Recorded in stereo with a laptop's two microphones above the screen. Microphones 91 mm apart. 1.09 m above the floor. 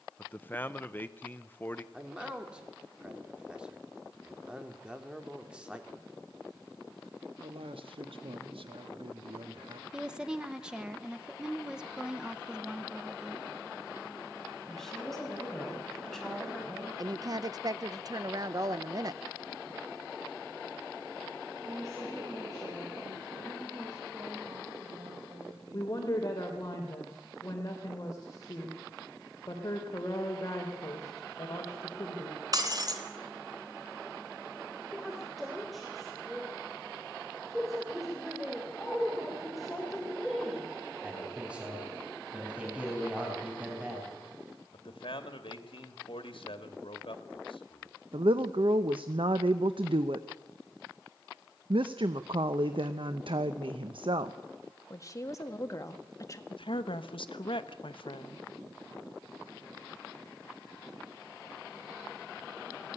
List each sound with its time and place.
0.2 s a man speaking: 20° left (ahead or behind), 1.0 m
1.9 s a man speaking: 10° right (ahead or behind), 3 m
7.4 s a man speaking: 85° right, 1.8 m
9.9 s a woman speaking: 10° right (ahead or behind), 0.7 m
14.7 s a woman speaking: 5° left (ahead or behind), 6.5 m
17.0 s a woman speaking: 45° right (ahead or behind), 0.8 m
21.6 s a woman speaking: 40° right (ahead or behind), 6 m
25.7 s a woman speaking: 40° left (ahead or behind), 3.5 m
32.5 s breaking glass: 45° right (ahead or behind), 2.5 m
34.9 s a woman speaking: centre (ahead or behind), 4 m
41.0 s a man speaking: 10° right (ahead or behind), 8 m
44.7 s a man speaking: 80° left, 2 m
48.1 s a woman speaking: 75° right (ahead or behind), 0.7 m
54.9 s a woman speaking: 40° left (ahead or behind), 1.8 m
56.5 s a woman speaking: 75° left (ahead or behind), 1.0 m